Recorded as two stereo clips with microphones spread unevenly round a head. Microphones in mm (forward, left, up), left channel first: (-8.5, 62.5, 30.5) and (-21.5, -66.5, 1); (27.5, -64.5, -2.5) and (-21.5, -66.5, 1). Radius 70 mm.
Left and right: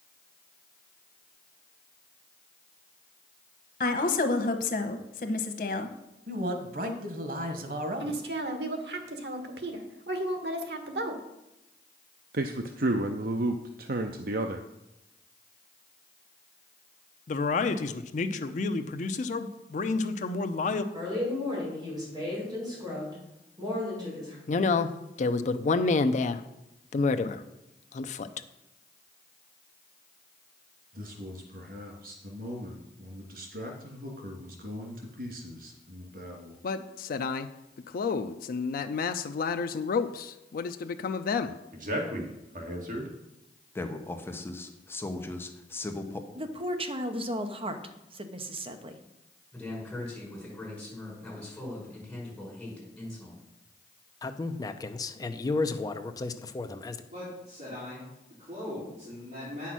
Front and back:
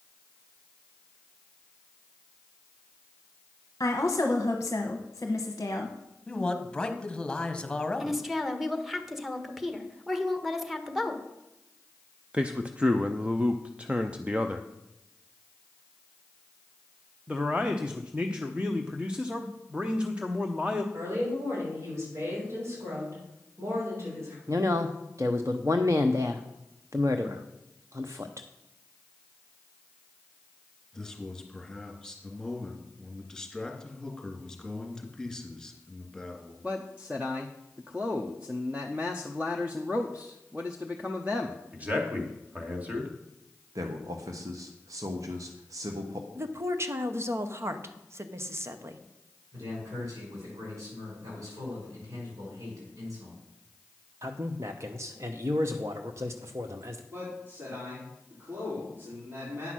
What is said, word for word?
I also will hope so, said Missus Dale. We want bright little lives of our own. And Estrella, we will have to tell Uncle Peter, or he won't let us have the boat. Pace withdrew, and Leloup turned to the other. The varieties which nature really produces are brains which are more liable. Early in the morning he was bathed and scrubbed, more than took his... No, no, there was but one man there, the murderer, on foot. This was perhaps the moment when the distracted hooker was going to pieces in the battle. But, said I, the clothes and that mass of ladders and ropes, what is to become of them? Exactly, I answered. There were officers, soldiers, civil pop... The poor child is all heart, said Missus Sedley. Madame curtsied with a great smirk that was full of intangible hate and insult. Cotton, napkins, and ewers of water were placed before them as... The... But, said I, the clothes and that mat...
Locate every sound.
3.8 s a woman speaking: 60° left, 1.0 m
6.3 s a man speaking: 70° right, 1.4 m
8.0 s a woman speaking: 90° right, 1.5 m
12.3 s a man speaking: 110° right, 0.6 m
17.3 s a man speaking: 105° left, 0.7 m
20.9 s a woman speaking: 155° right, 6 m
24.5 s a woman speaking: 120° left, 0.7 m
30.9 s a man speaking: 80° right, 2.5 m
36.6 s a man speaking: 105° left, 0.5 m
41.7 s a man speaking: 120° right, 2.5 m
43.8 s a man speaking: 155° left, 1.0 m
46.4 s a woman speaking: 145° right, 1.0 m
49.5 s a man speaking: 165° left, 5.5 m
54.2 s a man speaking: 140° left, 0.7 m
57.1 s a man speaking: 140° right, 5 m